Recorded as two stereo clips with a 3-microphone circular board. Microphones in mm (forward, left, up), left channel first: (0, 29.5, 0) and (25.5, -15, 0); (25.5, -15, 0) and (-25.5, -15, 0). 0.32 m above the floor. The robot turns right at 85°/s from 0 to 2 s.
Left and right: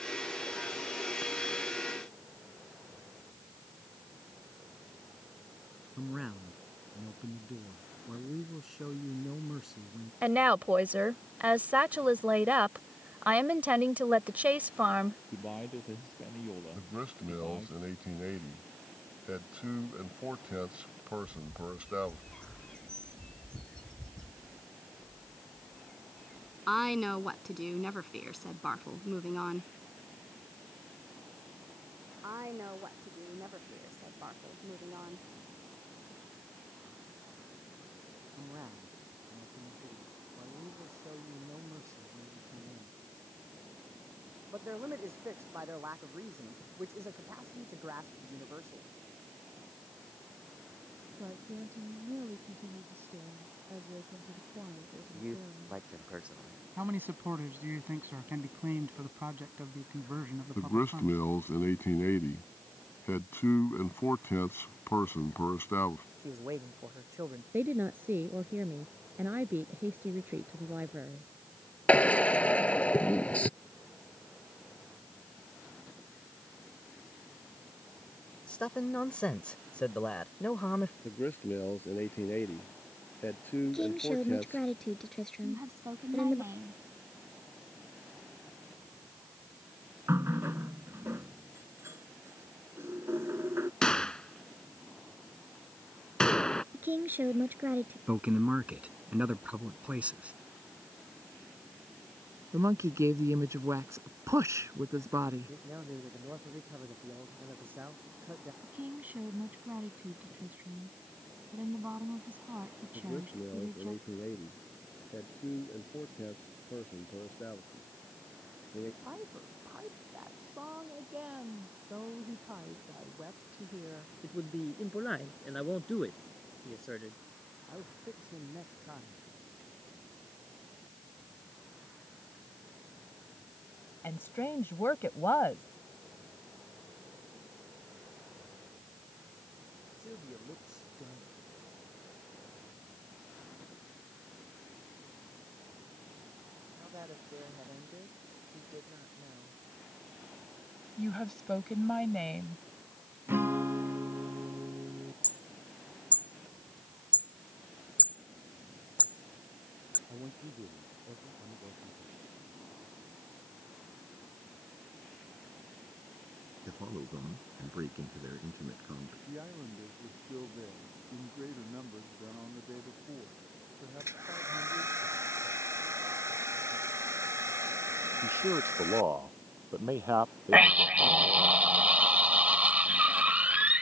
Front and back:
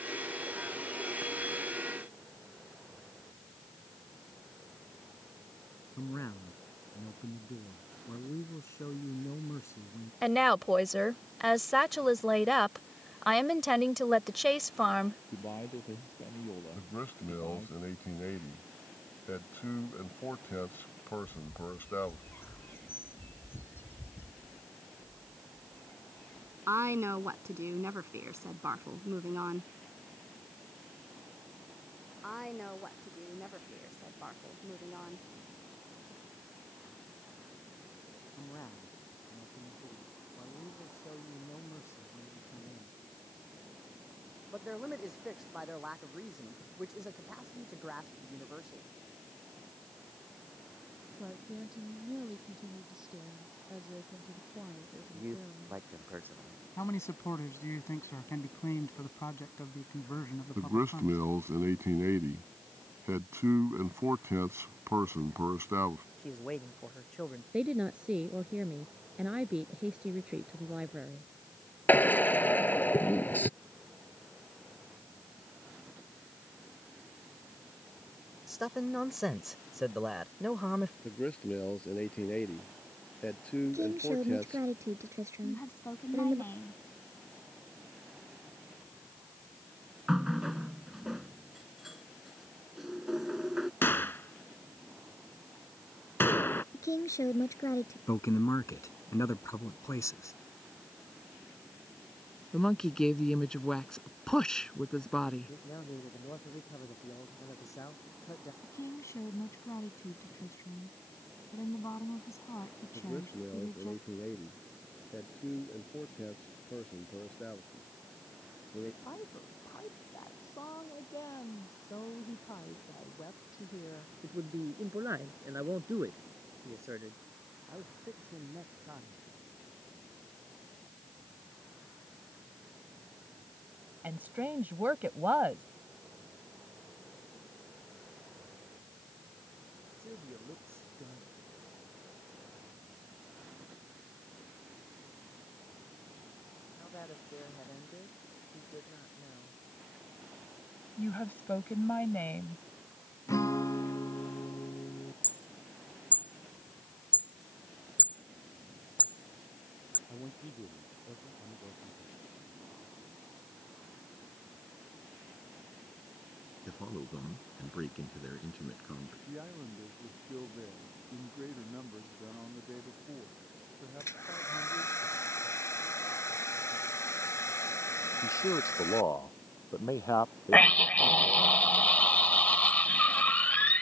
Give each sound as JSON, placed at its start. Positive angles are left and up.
{"t": 6.0, "sound": "a man speaking", "azimuth_deg": 25}
{"t": 10.2, "sound": "a woman speaking", "azimuth_deg": -90}
{"t": 15.3, "sound": "a man speaking", "azimuth_deg": 40}
{"t": 16.8, "sound": "a man speaking", "azimuth_deg": -5}
{"t": 21.2, "sound": "a bird", "azimuth_deg": 45}
{"t": 26.7, "sound": "a woman speaking", "azimuth_deg": -150}
{"t": 32.2, "sound": "a woman speaking", "azimuth_deg": -90}
{"t": 38.4, "sound": "a man speaking", "azimuth_deg": -35}
{"t": 44.5, "sound": "a man speaking", "azimuth_deg": -100}
{"t": 51.2, "sound": "a woman speaking", "azimuth_deg": -105}
{"t": 55.1, "sound": "a man speaking", "azimuth_deg": -130}
{"t": 56.8, "sound": "a man speaking", "azimuth_deg": -15}
{"t": 60.5, "sound": "a man speaking", "azimuth_deg": 155}
{"t": 66.2, "sound": "a man speaking", "azimuth_deg": -75}
{"t": 67.5, "sound": "a woman speaking", "azimuth_deg": -110}
{"t": 71.9, "sound": "a drill", "azimuth_deg": 55}
{"t": 78.5, "sound": "a man speaking", "azimuth_deg": 100}
{"t": 81.0, "sound": "a man speaking", "azimuth_deg": 65}
{"t": 83.7, "sound": "a woman speaking", "azimuth_deg": -160}
{"t": 85.4, "sound": "a woman speaking", "azimuth_deg": -40}
{"t": 90.1, "sound": "a running tap", "azimuth_deg": -95}
{"t": 93.8, "sound": "a gunshot", "azimuth_deg": 45}
{"t": 96.7, "sound": "a woman speaking", "azimuth_deg": -10}
{"t": 98.1, "sound": "a man speaking", "azimuth_deg": 5}
{"t": 102.5, "sound": "a woman speaking", "azimuth_deg": -80}
{"t": 105.5, "sound": "a man speaking", "azimuth_deg": -10}
{"t": 108.6, "sound": "a woman speaking", "azimuth_deg": -5}
{"t": 112.9, "sound": "a man speaking", "azimuth_deg": 70}
{"t": 119.0, "sound": "a woman speaking", "azimuth_deg": 5}
{"t": 124.2, "sound": "a man speaking", "azimuth_deg": -155}
{"t": 127.7, "sound": "a man speaking", "azimuth_deg": -130}
{"t": 134.0, "sound": "a woman speaking", "azimuth_deg": 140}
{"t": 140.0, "sound": "a man speaking", "azimuth_deg": -135}
{"t": 146.8, "sound": "a woman speaking", "azimuth_deg": -50}
{"t": 151.0, "sound": "a woman speaking", "azimuth_deg": 40}
{"t": 153.3, "sound": "a guitar", "azimuth_deg": -15}
{"t": 155.2, "sound": "hammering", "azimuth_deg": 60}
{"t": 160.1, "sound": "a man speaking", "azimuth_deg": -65}
{"t": 166.7, "sound": "a man speaking", "azimuth_deg": -80}
{"t": 169.3, "sound": "a man speaking", "azimuth_deg": -115}
{"t": 174.0, "sound": "a hair dryer", "azimuth_deg": -30}
{"t": 178.2, "sound": "a man speaking", "azimuth_deg": -20}
{"t": 180.5, "sound": "a scream", "azimuth_deg": -25}